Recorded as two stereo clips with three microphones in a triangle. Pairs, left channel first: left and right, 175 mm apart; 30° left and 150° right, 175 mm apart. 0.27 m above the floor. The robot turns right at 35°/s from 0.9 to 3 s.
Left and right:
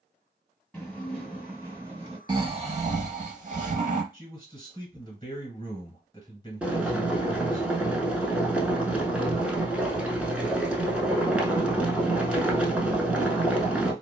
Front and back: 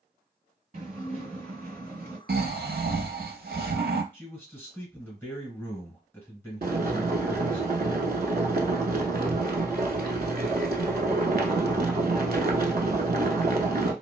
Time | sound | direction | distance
0.7 | dishes clattering | 170° left | 1.6 m
2.3 | snoring | 155° right | 0.6 m
4.1 | a man speaking | 90° left | 1.5 m
6.6 | boiling | 175° right | 0.7 m